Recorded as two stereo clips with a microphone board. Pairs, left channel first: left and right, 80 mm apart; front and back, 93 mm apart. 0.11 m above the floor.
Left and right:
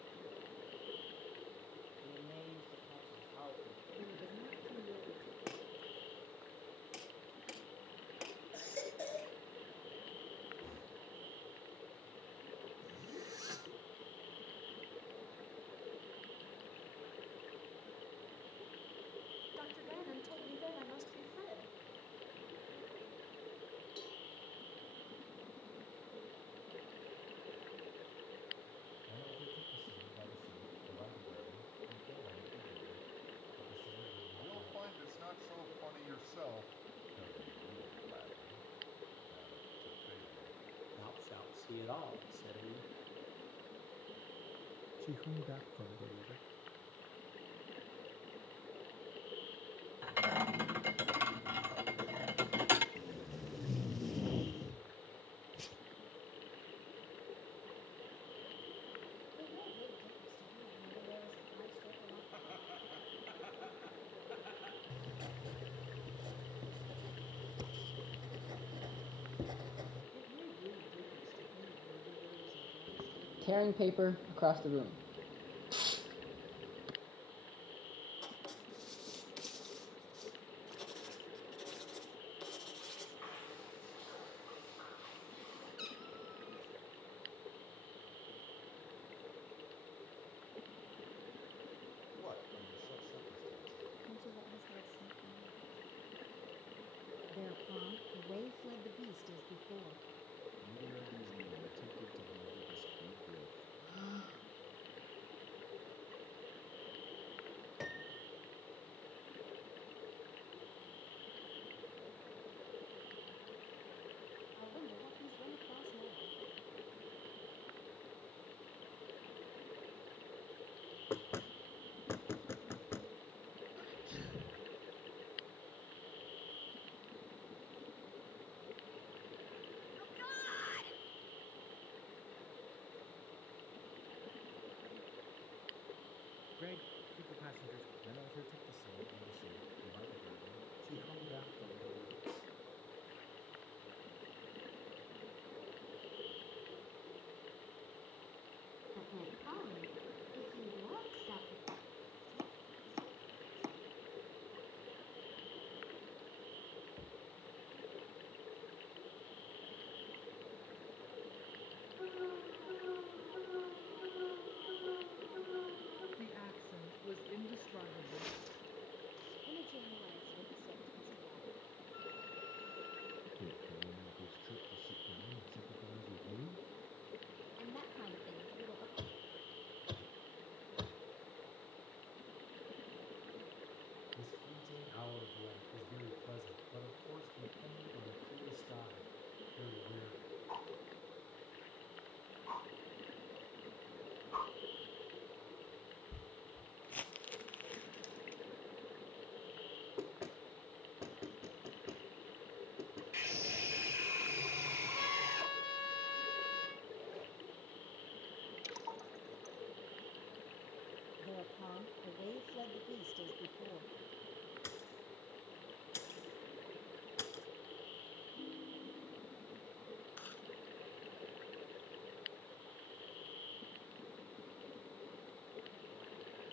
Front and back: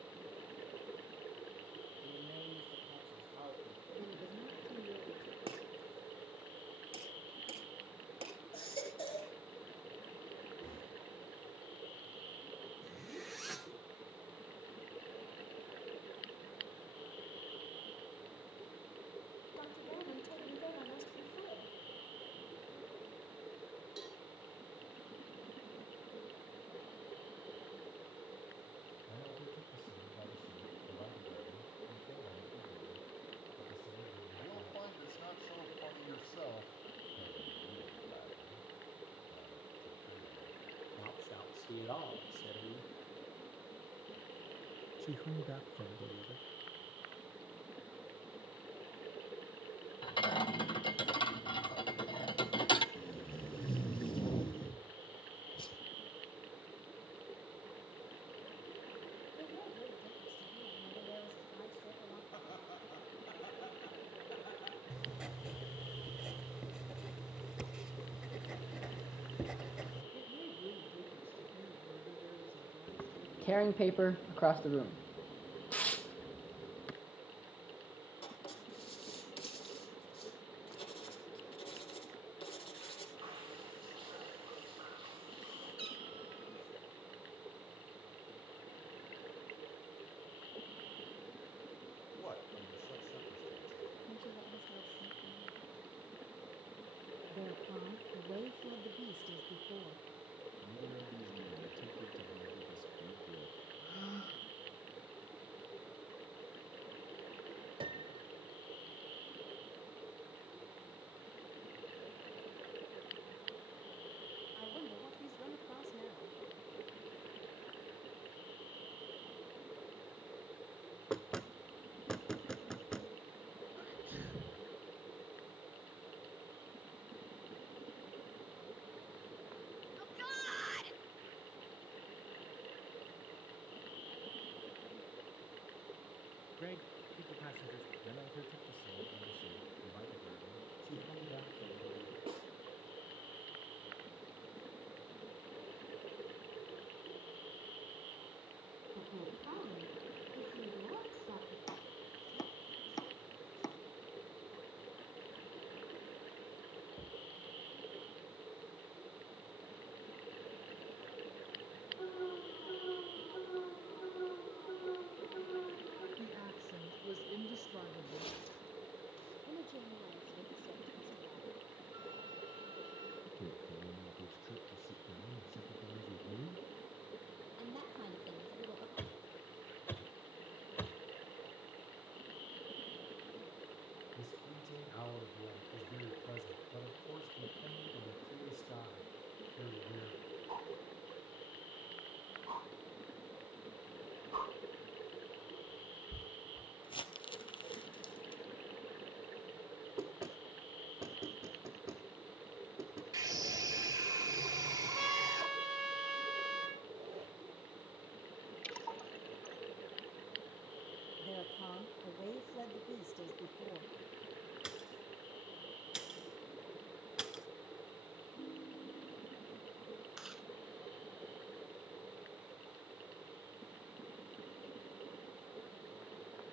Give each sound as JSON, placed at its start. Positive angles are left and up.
{"t": 2.0, "sound": "a man speaking", "azimuth_deg": -170, "distance_m": 9.5}
{"t": 3.9, "sound": "a woman speaking", "azimuth_deg": -135, "distance_m": 2.0}
{"t": 5.5, "sound": "chopping", "azimuth_deg": -175, "distance_m": 5.0}
{"t": 8.5, "sound": "a baby crying", "azimuth_deg": 20, "distance_m": 4.5}
{"t": 10.6, "sound": "knocking", "azimuth_deg": 45, "distance_m": 7.5}
{"t": 12.8, "sound": "a zipper", "azimuth_deg": -90, "distance_m": 1.0}
{"t": 19.6, "sound": "a woman speaking", "azimuth_deg": -5, "distance_m": 5.5}
{"t": 24.0, "sound": "a cowbell", "azimuth_deg": 100, "distance_m": 3.0}
{"t": 29.1, "sound": "a man speaking", "azimuth_deg": 45, "distance_m": 7.5}
{"t": 34.4, "sound": "a man speaking", "azimuth_deg": -10, "distance_m": 5.0}
{"t": 41.0, "sound": "a man speaking", "azimuth_deg": 40, "distance_m": 3.5}
{"t": 45.0, "sound": "a man speaking", "azimuth_deg": -95, "distance_m": 1.1}
{"t": 50.0, "sound": "a rattle", "azimuth_deg": -30, "distance_m": 0.6}
{"t": 53.0, "sound": "tape being pulled", "azimuth_deg": 0, "distance_m": 1.0}
{"t": 59.4, "sound": "a woman speaking", "azimuth_deg": 70, "distance_m": 8.0}
{"t": 62.3, "sound": "laughter", "azimuth_deg": 25, "distance_m": 3.0}
{"t": 64.9, "sound": "writing", "azimuth_deg": -100, "distance_m": 1.8}
{"t": 70.1, "sound": "a woman speaking", "azimuth_deg": -125, "distance_m": 2.0}
{"t": 72.9, "sound": "tearing paper", "azimuth_deg": -70, "distance_m": 1.0}
{"t": 78.2, "sound": "writing", "azimuth_deg": 5, "distance_m": 3.0}
{"t": 83.2, "sound": "dripping", "azimuth_deg": 155, "distance_m": 9.0}
{"t": 85.8, "sound": "a cat meowing", "azimuth_deg": -175, "distance_m": 4.5}
{"t": 92.1, "sound": "a man speaking", "azimuth_deg": 65, "distance_m": 6.0}
{"t": 94.1, "sound": "a woman speaking", "azimuth_deg": 40, "distance_m": 3.0}
{"t": 97.3, "sound": "a woman speaking", "azimuth_deg": -175, "distance_m": 2.5}
{"t": 100.6, "sound": "a man speaking", "azimuth_deg": 170, "distance_m": 2.0}
{"t": 103.8, "sound": "a gasp", "azimuth_deg": 65, "distance_m": 9.0}
{"t": 107.8, "sound": "a piano", "azimuth_deg": -175, "distance_m": 0.5}
{"t": 114.5, "sound": "a woman speaking", "azimuth_deg": 90, "distance_m": 3.5}
{"t": 121.1, "sound": "knocking", "azimuth_deg": 80, "distance_m": 0.8}
{"t": 123.8, "sound": "a sneeze", "azimuth_deg": -140, "distance_m": 1.6}
{"t": 130.0, "sound": "a shout", "azimuth_deg": 85, "distance_m": 1.2}
{"t": 136.6, "sound": "a man speaking", "azimuth_deg": -45, "distance_m": 1.3}
{"t": 138.0, "sound": "a man speaking", "azimuth_deg": 65, "distance_m": 1.9}
{"t": 140.8, "sound": "a man speaking", "azimuth_deg": 10, "distance_m": 5.5}
{"t": 142.3, "sound": "a snare drum", "azimuth_deg": 175, "distance_m": 6.0}
{"t": 148.9, "sound": "a woman speaking", "azimuth_deg": -175, "distance_m": 9.0}
{"t": 151.7, "sound": "chopping", "azimuth_deg": -40, "distance_m": 0.9}
{"t": 157.0, "sound": "a thud", "azimuth_deg": -20, "distance_m": 1.4}
{"t": 162.0, "sound": "an alarm", "azimuth_deg": 5, "distance_m": 2.5}
{"t": 166.2, "sound": "a woman speaking", "azimuth_deg": 155, "distance_m": 1.5}
{"t": 168.1, "sound": "footsteps", "azimuth_deg": 5, "distance_m": 7.5}
{"t": 169.4, "sound": "a woman speaking", "azimuth_deg": -155, "distance_m": 2.5}
{"t": 171.9, "sound": "a flute", "azimuth_deg": 140, "distance_m": 6.0}
{"t": 173.2, "sound": "a man speaking", "azimuth_deg": 25, "distance_m": 1.6}
{"t": 177.6, "sound": "a woman speaking", "azimuth_deg": 160, "distance_m": 3.5}
{"t": 179.0, "sound": "a whoosh", "azimuth_deg": -65, "distance_m": 1.6}
{"t": 184.2, "sound": "a man speaking", "azimuth_deg": 50, "distance_m": 8.5}
{"t": 190.5, "sound": "a whoosh", "azimuth_deg": 160, "distance_m": 8.5}
{"t": 196.8, "sound": "crumpling", "azimuth_deg": 20, "distance_m": 0.9}
{"t": 200.0, "sound": "knocking", "azimuth_deg": -135, "distance_m": 1.9}
{"t": 203.1, "sound": "a scream", "azimuth_deg": -145, "distance_m": 2.0}
{"t": 204.9, "sound": "a trumpet", "azimuth_deg": 100, "distance_m": 3.5}
{"t": 206.8, "sound": "a squeak", "azimuth_deg": 180, "distance_m": 3.0}
{"t": 208.6, "sound": "a splash", "azimuth_deg": -65, "distance_m": 1.8}
{"t": 211.2, "sound": "a woman speaking", "azimuth_deg": 60, "distance_m": 2.5}
{"t": 214.6, "sound": "a pop", "azimuth_deg": 105, "distance_m": 0.8}
{"t": 218.4, "sound": "a ringtone", "azimuth_deg": 15, "distance_m": 1.0}
{"t": 220.2, "sound": "chewing", "azimuth_deg": 105, "distance_m": 0.7}